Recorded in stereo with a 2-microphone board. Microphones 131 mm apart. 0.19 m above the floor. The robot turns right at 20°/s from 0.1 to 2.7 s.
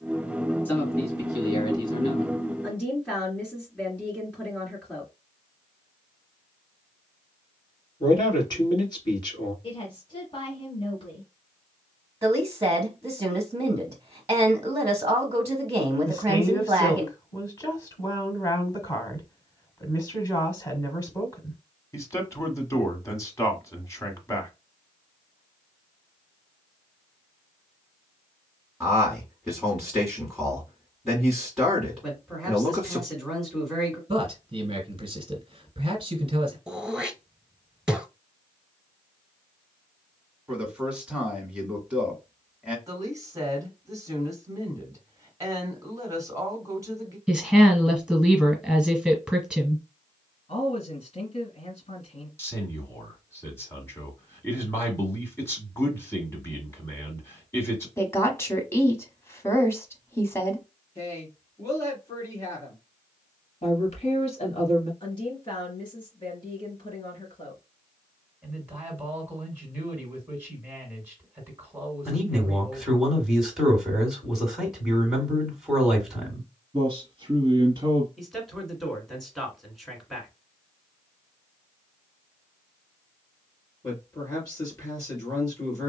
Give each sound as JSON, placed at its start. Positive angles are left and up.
{"t": 0.7, "sound": "a man speaking", "azimuth_deg": 20, "distance_m": 2.5}
{"t": 2.6, "sound": "a woman speaking", "side_deg": 10, "distance_m": 1.8}
{"t": 8.0, "sound": "a man speaking", "side_deg": 35, "distance_m": 2.5}
{"t": 9.6, "sound": "a woman speaking", "side_deg": 40, "distance_m": 1.6}
{"t": 12.2, "sound": "a woman speaking", "side_deg": -25, "distance_m": 1.0}
{"t": 16.1, "sound": "a woman speaking", "side_deg": 20, "distance_m": 1.4}
{"t": 21.9, "sound": "a man speaking", "side_deg": 25, "distance_m": 1.1}
{"t": 28.8, "sound": "a man speaking", "side_deg": 0, "distance_m": 1.6}
{"t": 32.0, "sound": "a man speaking", "side_deg": 0, "distance_m": 2.0}
{"t": 34.1, "sound": "a man speaking", "side_deg": -40, "distance_m": 1.7}
{"t": 36.7, "sound": "throat clearing", "side_deg": -5, "distance_m": 0.6}
{"t": 40.5, "sound": "a man speaking", "side_deg": -10, "distance_m": 1.6}
{"t": 42.9, "sound": "a woman speaking", "side_deg": -25, "distance_m": 1.6}
{"t": 47.3, "sound": "a woman speaking", "side_deg": -5, "distance_m": 1.5}
{"t": 50.5, "sound": "a man speaking", "side_deg": 50, "distance_m": 2.5}
{"t": 52.4, "sound": "a man speaking", "side_deg": 20, "distance_m": 1.9}
{"t": 58.0, "sound": "a woman speaking", "side_deg": 20, "distance_m": 1.0}
{"t": 61.0, "sound": "a woman speaking", "side_deg": 25, "distance_m": 2.5}
{"t": 63.6, "sound": "a woman speaking", "side_deg": 50, "distance_m": 2.5}
{"t": 65.0, "sound": "a woman speaking", "side_deg": 40, "distance_m": 2.5}
{"t": 68.4, "sound": "a man speaking", "side_deg": -15, "distance_m": 1.9}
{"t": 72.0, "sound": "a man speaking", "side_deg": -5, "distance_m": 2.0}
{"t": 76.7, "sound": "a man speaking", "side_deg": -30, "distance_m": 1.5}
{"t": 78.2, "sound": "a man speaking", "side_deg": 0, "distance_m": 1.8}
{"t": 83.8, "sound": "a man speaking", "side_deg": 30, "distance_m": 2.5}